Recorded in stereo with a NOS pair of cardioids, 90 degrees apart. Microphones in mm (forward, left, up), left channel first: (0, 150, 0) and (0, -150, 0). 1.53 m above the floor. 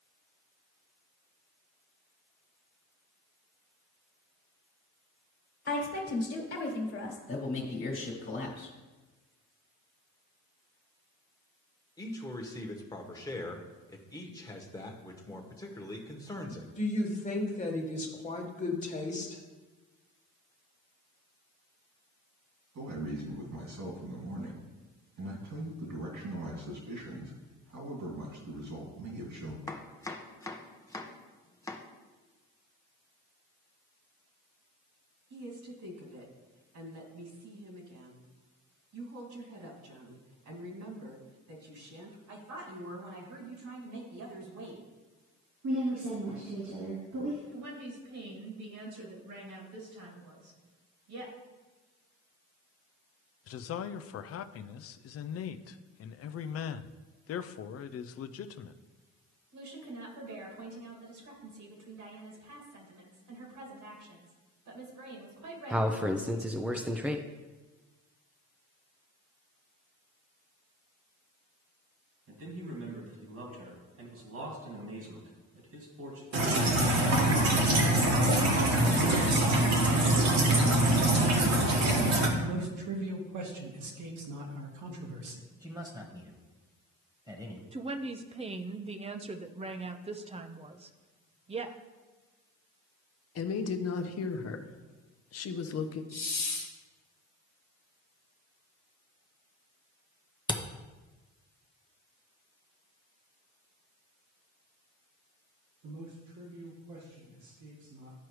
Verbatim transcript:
I expect him to do everything for us. That will make the airship collapse. Each will receive its proper share if each has that which more particularly concerns him. Do you think that it is quite good taste? So I reasoned with myself in the morning, and I took the direction of my suspicions, however much the result may have shown. He is to think of it, and let me see him again. You hold your head up, Johnny, and remember that you shan't. I thought you were when I heard you trying to make the others wait. We never said much to each other, but we... To Wendy's pain, the answer that rang out this time was, yeah. The desire for happiness is innate in every man. Therefore, it is legitimate. Lucia could not forbear pointing out the discrepancy between Diana's past sentiments and her present actions. But Miss Vrain was quite right. How, for instance, is it worse than trade? And then he remembered that he loved her, and was lost in amazement at his fortune. The most trivial question escapes not our controversy. She must not need it. At any. To Wendy's pain, the answer that rang out this time was, yeah. Emmy did not hear her. She was looking... The most trivial question escapes not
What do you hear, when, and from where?
5.7 s a woman speaking: 35° left, 1.7 m
7.3 s a man speaking: 40° left, 1.8 m
12.0 s a man speaking: 10° left, 1.3 m
16.8 s a woman speaking: 25° left, 1.5 m
22.8 s a man speaking: 60° right, 2.5 m
29.7 s chopping: 10° left, 0.8 m
35.3 s a woman speaking: 60° right, 2.5 m
42.3 s a woman speaking: 65° right, 2.5 m
45.6 s a woman speaking: 70° right, 3 m
47.5 s a woman speaking: 65° right, 2.5 m
53.5 s a man speaking: 50° left, 0.5 m
59.5 s a woman speaking: 65° right, 2.5 m
65.7 s a man speaking: 5° right, 0.5 m
72.3 s a man speaking: 50° right, 2 m
76.3 s dripping: 55° right, 1.6 m
82.4 s a man speaking: 70° right, 1.6 m
85.6 s a man speaking: 10° right, 1.4 m
87.7 s a woman speaking: 20° right, 0.6 m
93.4 s a woman speaking: 50° left, 0.8 m
96.1 s a hiss: 30° left, 1.8 m
100.5 s a camera shutter: 15° left, 0.8 m
105.8 s a man speaking: 65° right, 1.9 m